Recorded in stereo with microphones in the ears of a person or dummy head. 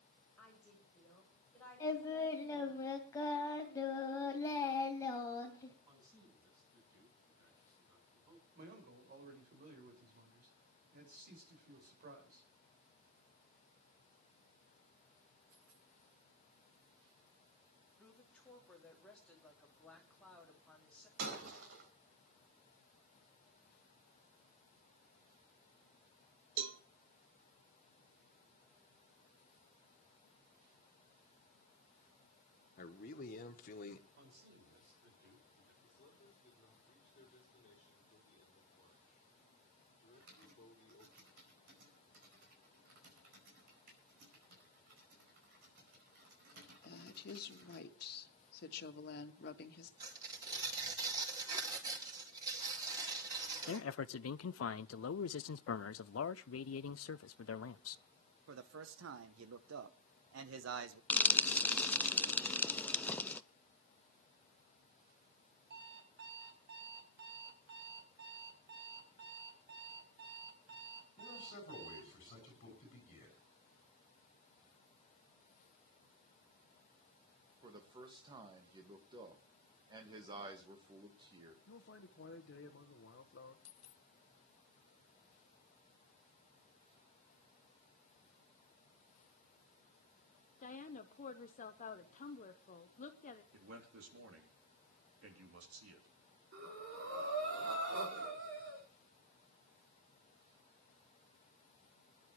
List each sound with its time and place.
0.4 s a woman speaking: 10° left (ahead or behind), 8 m
1.8 s singing: 20° left (ahead or behind), 1.9 m
5.9 s a man speaking: 20° right (ahead or behind), 9.5 m
8.6 s a man speaking: 45° right (ahead or behind), 5.5 m
15.5 s a dropped coin: 50° right (ahead or behind), 7.5 m
18.0 s a woman speaking: 10° left (ahead or behind), 3 m
21.2 s breaking glass: 75° right (ahead or behind), 3 m
26.6 s a cowbell: 70° right (ahead or behind), 0.9 m
32.8 s a man speaking: 45° left (ahead or behind), 1.5 m
34.2 s a man speaking: 55° right (ahead or behind), 6 m
35.8 s a man speaking: 40° left (ahead or behind), 5 m
40.1 s typing on a keyboard: 55° right (ahead or behind), 5 m
46.8 s a woman speaking: 60° left (ahead or behind), 1.4 m
50.0 s tearing paper: 25° right (ahead or behind), 3.5 m
53.7 s a man speaking: 75° left (ahead or behind), 0.5 m
58.5 s a man speaking: 75° right (ahead or behind), 0.9 m
61.1 s frying: 5° left (ahead or behind), 0.5 m
65.7 s an alarm clock: 65° right (ahead or behind), 4 m
71.2 s a man speaking: 45° left (ahead or behind), 6.5 m
77.6 s a man speaking: 20° right (ahead or behind), 1.9 m
81.7 s a man speaking: 65° left (ahead or behind), 1.3 m
83.7 s a dropped coin: 30° left (ahead or behind), 2 m
90.6 s a woman speaking: 45° left (ahead or behind), 1.1 m
93.5 s a man speaking: 75° right (ahead or behind), 3 m
96.5 s breathing: 55° right (ahead or behind), 4.5 m